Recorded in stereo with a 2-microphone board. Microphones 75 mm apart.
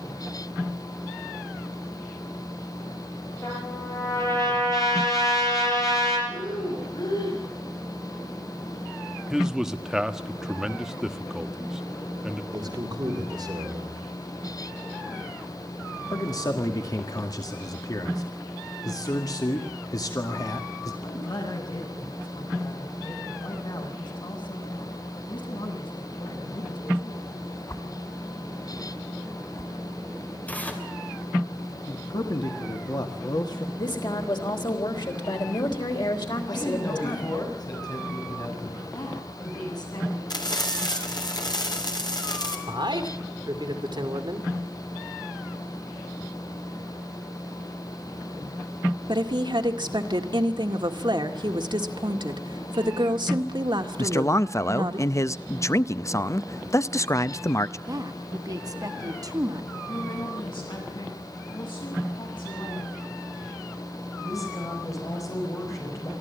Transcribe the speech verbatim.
His was a task of tremendous difficulties, and it was concluded this early. Huggins suddenly became conscious of his appearance. His serge suit, his straw hat, his... perpendicular bluff rose from... This god was also worshipped by the military aristocracy of the time. Five? Repeated the Tin Woodman. But if he had expected anything of a flare, he was disappointed, for the girl simply laughed. Mister Longfellow, in his drinking song, thus describes the march. That would be expecting too much. This god was also worshipped by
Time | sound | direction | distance
3.4 | a trumpet | 50° left (ahead or behind) | 9.5 m
6.3 | breathing | 70° left (ahead or behind) | 8 m
9.3 | a man speaking | 5° right (ahead or behind) | 1.4 m
12.5 | a man speaking | 60° right (ahead or behind) | 2.5 m
16.1 | a man speaking | 55° left (ahead or behind) | 2.0 m
21.0 | a man speaking | 85° left | 7 m
27.7 | a whoosh | 40° left (ahead or behind) | 1.7 m
30.5 | tearing paper | 20° left (ahead or behind) | 2.5 m
31.9 | a man speaking | 60° left (ahead or behind) | 1.8 m
33.8 | a woman speaking | 70° left (ahead or behind) | 3.5 m
36.5 | a man speaking | 60° left (ahead or behind) | 7 m
38.9 | a woman speaking | 60° left (ahead or behind) | 9 m
40.3 | frying | 65° left (ahead or behind) | 3 m
42.7 | a man speaking | 75° right (ahead or behind) | 2.5 m
49.1 | a woman speaking | 80° right | 1.7 m
54.0 | a man speaking | 40° left (ahead or behind) | 0.6 m
57.9 | a woman speaking | 55° right (ahead or behind) | 1.4 m
59.9 | a woman speaking | 85° left | 9 m
64.2 | a woman speaking | 45° left (ahead or behind) | 5.5 m